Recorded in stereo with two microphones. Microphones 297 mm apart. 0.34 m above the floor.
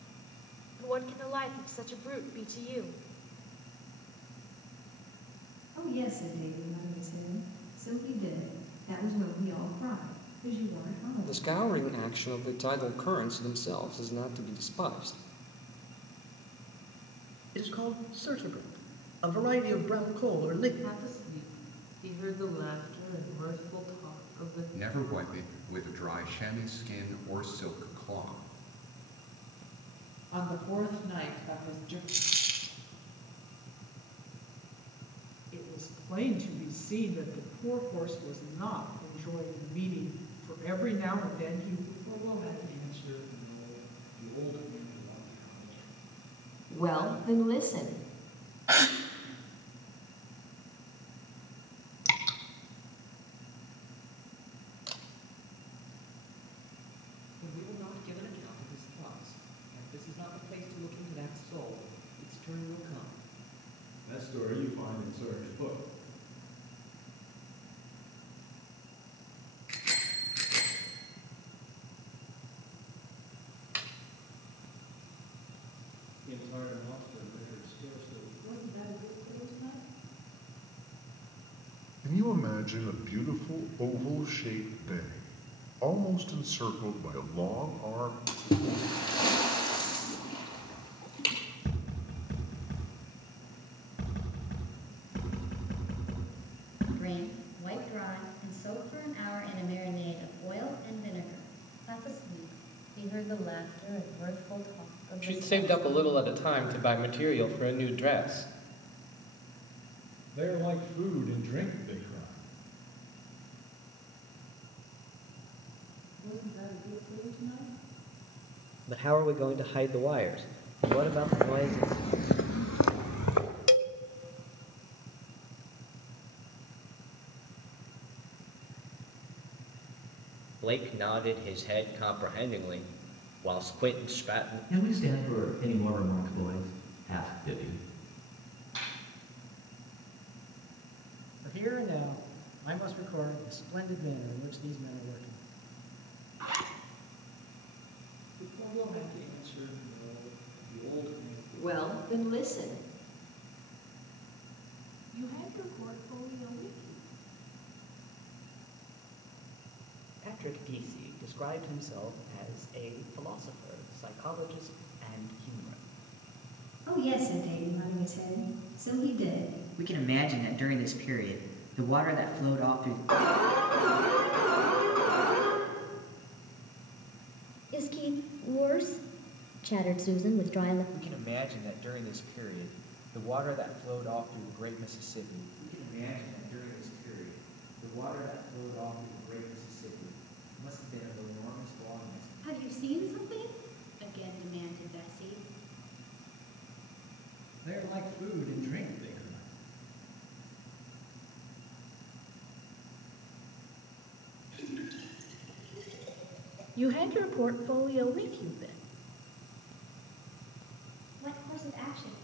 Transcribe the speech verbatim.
And what can the life of such a brute be to you? Oh, yes, said Davy, rubbing his head. So he did. That was when we all cried, because you weren't home. The scouring action of the tidal currents themselves is not to be despised. It is called surturbrand, a variety of brown coal or liquid. Half asleep, he heard the laughter and mirthful talk of the... Never wiping with a dry chamois skin or silk cloth. On the fourth night of his journey, it was plain to be seen that the poor horse was not enjoying the meeting, for every now and then he would follow an answer no, the old man wanted. Well, then listen. We will not give an account of his thoughts, and this is not the place to look into that soul. Its turn will come. That story you find in Sawyer's book. In Paternoster, Richard Scarcely. Wasn't that a good thing tonight? Can you imagine a beautiful oval-shaped bay, almost encircled by a long arm? Drain, wipe dry, and soak for an hour in a marinade of oil and vinegar. Half asleep, he heard the laughter and mirthful talk of... She'd saved up a little at a time to buy material for a new dress. They're like food and drink, they cried. Wasn't that a good thing tonight? But how are we going to hide the wires? And what about the noises? Blake nodded his head comprehendingly, while Quentin spat. Can we stand for any more remarks, boys? Asked Divvy. For here and now, I must record the splendid manner in which these men are working. The poor woman had to answer no, the old man. Well, then listen. You had your portfolio with you. Patrick Deasy described himself as a philosopher, psychologist, and humorist. Oh yes, said Davy, nodding his head. So he did. We can imagine that during this period, the water that flowed off through... Is Keith worse? Chattered Susan with dry lip. We can imagine that during this period, the water that flowed off through the great Mississippi... We can imagine that during this period, the water that flowed off through the great Mississippi must have been of enormous volumes. Have you seen something? Again demanded Bessie. They're like food and drink, they cried. You had your portfolio with you then? What course of action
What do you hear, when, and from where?
0.8 s a woman speaking: 5° left (ahead or behind), 1.3 m
5.8 s a woman speaking: 75° right (ahead or behind), 8 m
11.2 s a man speaking: 20° left (ahead or behind), 1.1 m
17.6 s a man speaking: 45° right (ahead or behind), 1.6 m
20.8 s a woman speaking: 65° right (ahead or behind), 3 m
24.7 s a man speaking: 40° right (ahead or behind), 2 m
30.3 s a woman speaking: 50° right (ahead or behind), 6 m
32.1 s a dropped coin: 30° right (ahead or behind), 0.9 m
35.5 s a woman speaking: 5° left (ahead or behind), 4 m
41.9 s a man speaking: 80° right, 8.5 m
46.7 s a woman speaking: 5° left (ahead or behind), 3.5 m
48.7 s a gasp: 10° right (ahead or behind), 1.1 m
52.0 s dripping: 10° left (ahead or behind), 0.9 m
54.9 s a camera shutter: 20° right (ahead or behind), 1.1 m
57.4 s a man speaking: 30° right (ahead or behind), 6.5 m
64.1 s a man speaking: 75° right (ahead or behind), 5.5 m
69.7 s a bicycle bell: 65° right (ahead or behind), 2.5 m
73.8 s a snare drum: 5° right (ahead or behind), 1.2 m
76.3 s a man speaking: 30° right (ahead or behind), 4 m
78.4 s a woman speaking: 70° right (ahead or behind), 6.5 m
82.0 s a man speaking: 10° right (ahead or behind), 1.6 m
88.3 s a splash: 15° left (ahead or behind), 2.5 m
91.7 s tapping: 40° right (ahead or behind), 6.5 m
97.0 s a woman speaking: 25° left (ahead or behind), 4.5 m
101.9 s a woman speaking: 15° left (ahead or behind), 2.5 m
105.2 s a man speaking: 25° left (ahead or behind), 1.3 m
110.3 s a man speaking: 35° right (ahead or behind), 1.7 m
116.2 s a woman speaking: 70° right (ahead or behind), 7.5 m
118.9 s a man speaking: 20° right (ahead or behind), 0.9 m
120.8 s footsteps: 20° right (ahead or behind), 1.7 m; by 123.5 s 75° left (ahead or behind), 1.4 m
123.7 s a cowbell: 75° left (ahead or behind), 0.5 m
130.6 s a man speaking: 35° right (ahead or behind), 1.0 m
134.7 s a man speaking: 35° left (ahead or behind), 2.5 m
138.8 s a snare drum: 80° right, 8 m
141.4 s a man speaking: 50° right (ahead or behind), 1.6 m
146.4 s a zipper: 85° right, 1.2 m
148.4 s a man speaking: 75° right (ahead or behind), 4.5 m
151.5 s a woman speaking: 20° left (ahead or behind), 3.5 m
155.1 s a woman speaking: 70° right (ahead or behind), 2.5 m
160.2 s a man speaking: 25° right (ahead or behind), 1.6 m
166.9 s a woman speaking: 65° right (ahead or behind), 5 m
169.8 s a man speaking: 45° right (ahead or behind), 2 m
173.1 s an alarm: 70° right (ahead or behind), 3 m
177.7 s a woman speaking: 30° left (ahead or behind), 1.1 m
180.9 s a man speaking: 20° right (ahead or behind), 1.5 m
185.6 s a man speaking: 35° right (ahead or behind), 6 m
192.4 s a woman speaking: 50° right (ahead or behind), 3.5 m
197.6 s a man speaking: 50° right (ahead or behind), 7 m
204.5 s a splash: centre (ahead or behind), 5.5 m
206.8 s a woman speaking: 45° right (ahead or behind), 1.2 m
211.2 s a woman speaking: 40° right (ahead or behind), 7.5 m